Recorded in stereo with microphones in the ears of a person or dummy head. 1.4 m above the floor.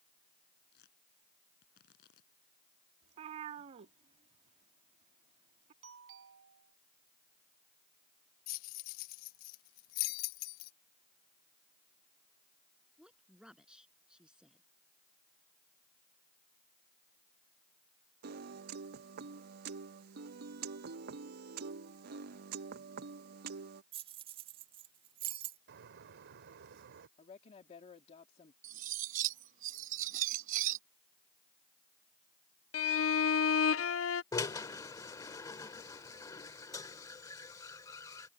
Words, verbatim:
What rubbish, she said. I reckon I better adopt some...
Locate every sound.
0.7 s tearing paper: 60° left (ahead or behind)
3.0 s a cat meowing: 35° right (ahead or behind)
5.8 s a doorbell: 90° right
8.5 s keys jangling: 55° left (ahead or behind)
13.0 s a woman speaking: 10° right (ahead or behind)
18.2 s a piano: 60° right (ahead or behind)
23.9 s keys jangling: 30° right (ahead or behind)
25.7 s a bird: 65° right (ahead or behind)
27.2 s a woman speaking: 35° left (ahead or behind)
28.6 s cutlery clinking: 50° right (ahead or behind)
32.7 s a violin: 70° left (ahead or behind)
34.3 s a drill: 25° left (ahead or behind)